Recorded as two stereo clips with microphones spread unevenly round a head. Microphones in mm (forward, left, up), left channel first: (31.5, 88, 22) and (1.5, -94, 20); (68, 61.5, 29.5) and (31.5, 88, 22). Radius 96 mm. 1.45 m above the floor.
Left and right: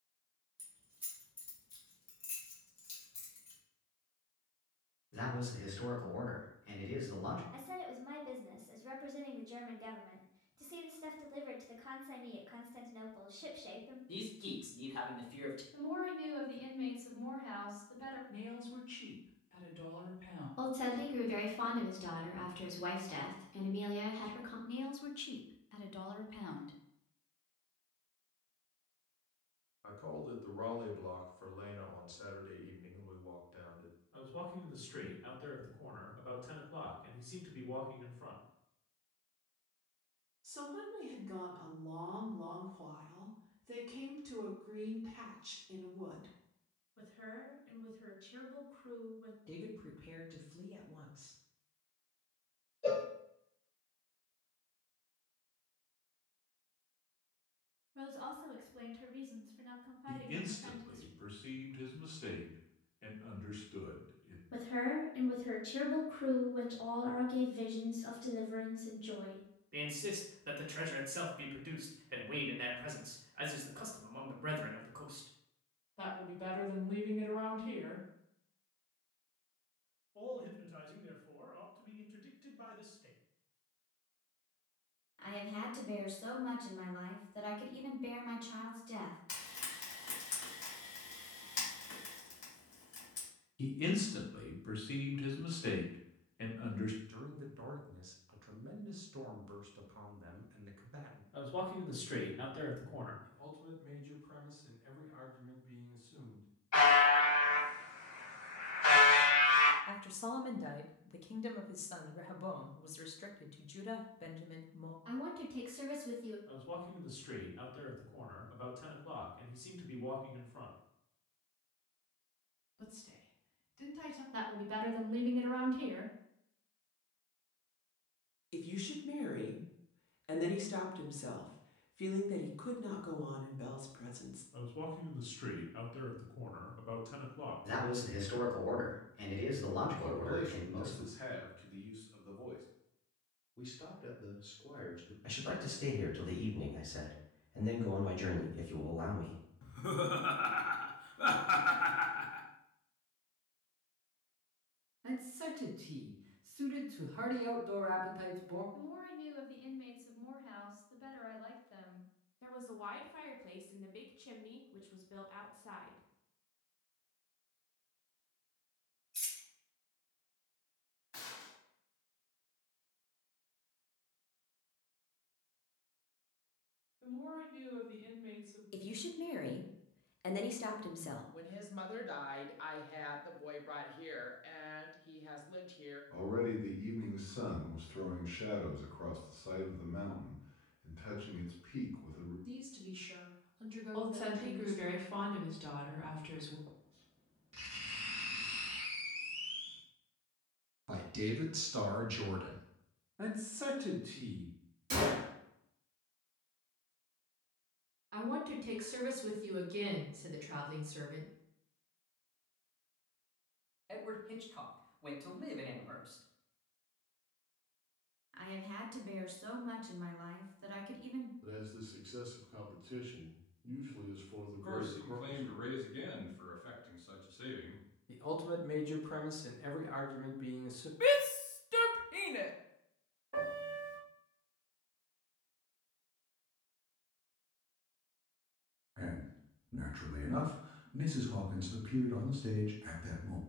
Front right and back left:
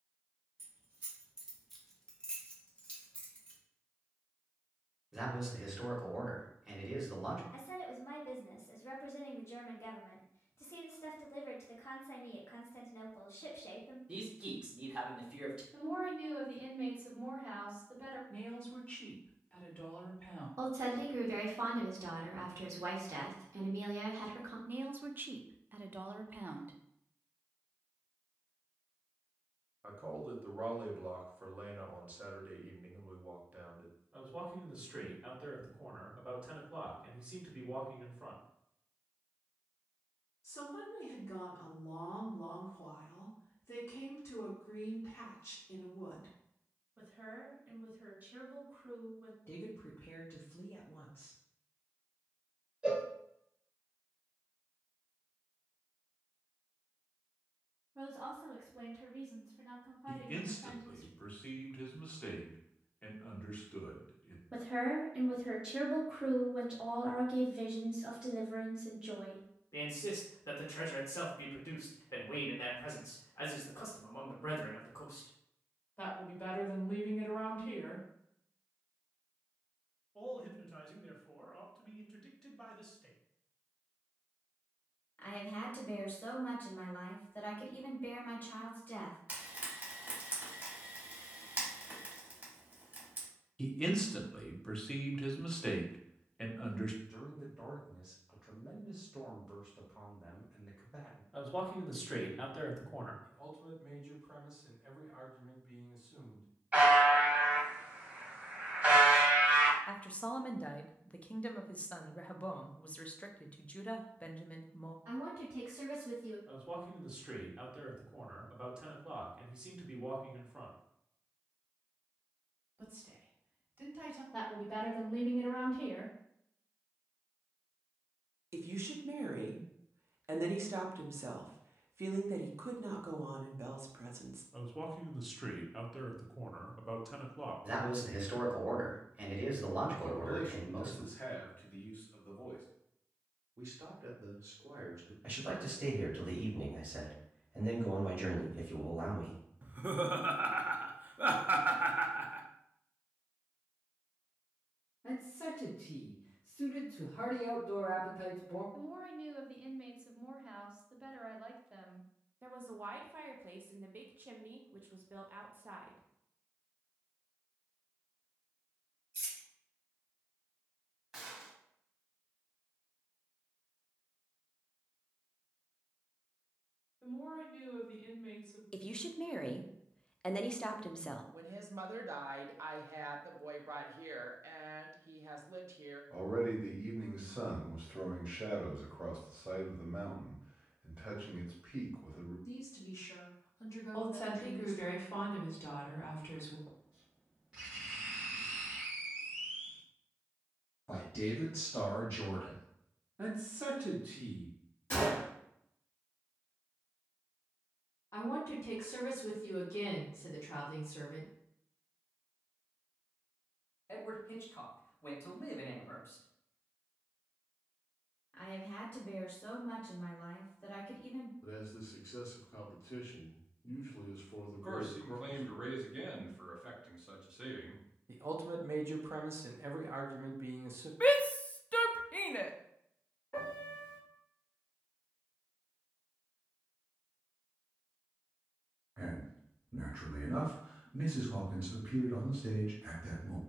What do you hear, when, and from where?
0.6 s keys jangling: 165° right, 0.6 m; by 3.6 s 25° left, 1.5 m
5.1 s a man speaking: 65° left, 1.6 m
7.5 s a woman speaking: 25° right, 0.7 m
14.1 s a man speaking: 75° left, 1.2 m
15.7 s a woman speaking: 85° left, 1.6 m
18.3 s a woman speaking: 30° left, 1.7 m
20.6 s a woman speaking: 135° left, 0.8 m
24.7 s a woman speaking: 95° left, 0.6 m
29.8 s a man speaking: 90° left, 1.0 m
34.1 s a man speaking: 80° left, 1.7 m
40.4 s a woman speaking: 25° right, 1.1 m
47.0 s a woman speaking: 95° left, 1.9 m
49.5 s a woman speaking: 5° left, 0.7 m
52.8 s a cowbell: 80° left, 1.3 m
58.0 s a woman speaking: 140° right, 0.8 m
60.1 s a man speaking: 25° left, 1.2 m
64.5 s a woman speaking: 70° left, 0.8 m
69.7 s a man speaking: 55° right, 0.8 m
76.0 s a woman speaking: 20° left, 1.7 m
80.2 s a man speaking: 40° left, 1.3 m
85.2 s a woman speaking: 15° left, 1.6 m
89.3 s frying: 95° left, 1.6 m
93.6 s a man speaking: 40° left, 0.9 m
97.0 s a man speaking: 130° right, 0.5 m
101.3 s a man speaking: 50° left, 1.3 m
103.2 s a man speaking: 65° left, 1.6 m
106.7 s a buzzer: 85° left, 1.8 m
109.9 s a woman speaking: 25° left, 0.5 m
115.0 s a woman speaking: 165° right, 0.9 m
116.5 s a man speaking: 75° left, 1.2 m
122.8 s a woman speaking: 100° left, 1.4 m
124.3 s a woman speaking: 125° right, 0.5 m
128.5 s a woman speaking: 115° left, 0.6 m
134.5 s a man speaking: 55° left, 0.7 m
137.6 s a man speaking: 90° left, 1.4 m
140.0 s a man speaking: 20° left, 1.7 m
143.6 s a man speaking: 150° left, 0.8 m
145.2 s a man speaking: 90° left, 1.8 m
149.6 s laughter: 90° left, 0.6 m
155.0 s a man speaking: 95° right, 0.6 m
158.7 s a woman speaking: 75° left, 0.8 m
162.4 s a woman speaking: 90° left, 0.6 m
169.1 s a dropped coin: 165° left, 0.8 m
171.1 s a gunshot: 60° left, 1.6 m
177.0 s a woman speaking: 35° left, 1.7 m
178.7 s a woman speaking: 40° left, 0.5 m
181.3 s a woman speaking: 120° left, 0.6 m
186.1 s a man speaking: 85° left, 1.7 m
192.4 s a woman speaking: 35° right, 0.7 m
193.9 s a woman speaking: 5° right, 1.2 m
196.7 s writing: 135° right, 0.7 m
200.9 s a man speaking: 110° right, 0.6 m
203.2 s a man speaking: 175° right, 0.6 m
204.9 s a gunshot: 65° right, 1.3 m
208.1 s a woman speaking: 60° right, 0.7 m
213.9 s a man speaking: 10° right, 1.3 m
218.3 s a woman speaking: 110° right, 0.6 m
221.4 s a man speaking: 35° right, 1.1 m
224.5 s a man speaking: 70° left, 0.9 m
228.1 s a man speaking: 110° left, 0.7 m
231.0 s a shout: 30° left, 0.5 m
233.3 s a piano: 40° right, 1.3 m
239.0 s a man speaking: 165° right, 0.8 m